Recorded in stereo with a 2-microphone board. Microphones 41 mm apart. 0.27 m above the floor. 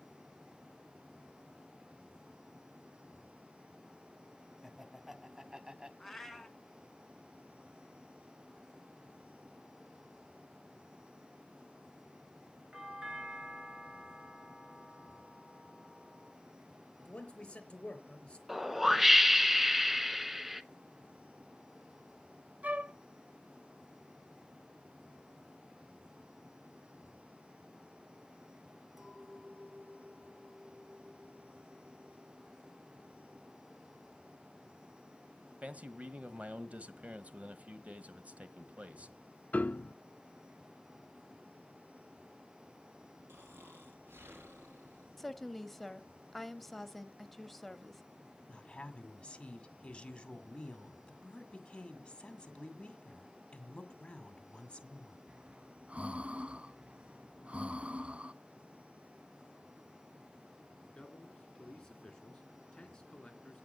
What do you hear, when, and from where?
4.6 s laughter: centre (ahead or behind), 1.7 m; by 5.9 s 25° right (ahead or behind), 1.5 m
6.0 s a cat meowing: 5° left (ahead or behind), 1.2 m
12.7 s a doorbell: 10° right (ahead or behind), 5.5 m
17.0 s a man speaking: 25° left (ahead or behind), 4 m
18.5 s a whoosh: 5° right (ahead or behind), 0.7 m
22.6 s a flute: 40° right (ahead or behind), 0.8 m
29.0 s a clink: 5° right (ahead or behind), 5 m
35.6 s a man speaking: 35° right (ahead or behind), 1.2 m
39.5 s a piano: 35° left (ahead or behind), 0.6 m
43.3 s snoring: 75° right (ahead or behind), 4.5 m
45.2 s a woman speaking: 5° left (ahead or behind), 1.0 m
48.5 s a woman speaking: 25° left (ahead or behind), 2 m
55.3 s breathing: 30° right (ahead or behind), 0.9 m
61.0 s a man speaking: 15° left (ahead or behind), 3 m